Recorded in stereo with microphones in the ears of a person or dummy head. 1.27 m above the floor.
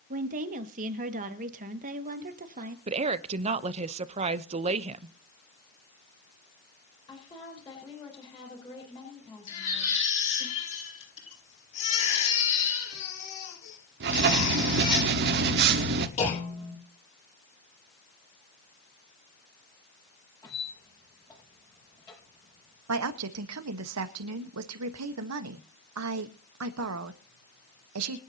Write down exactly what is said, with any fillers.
When Dame Ilse and her daughter returned, they wondered to find... But Eric did not let his surprise delay him. I found that we were to have a great many passengers. My object in coming this afternoon was to repay the money I I borrowed. As you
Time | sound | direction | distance
0.1 | a woman speaking | 40° right (ahead or behind) | 1.7 m
2.9 | a woman speaking | 35° right (ahead or behind) | 0.7 m
7.1 | a woman speaking | 25° left (ahead or behind) | 4.5 m
9.5 | a baby crying | 35° left (ahead or behind) | 10 m
14.0 | writing | 55° right (ahead or behind) | 1.4 m
16.2 | a clunk | 35° left (ahead or behind) | 9 m
20.4 | a squeak | 20° left (ahead or behind) | 5.5 m
22.9 | a woman speaking | 75° right (ahead or behind) | 1.3 m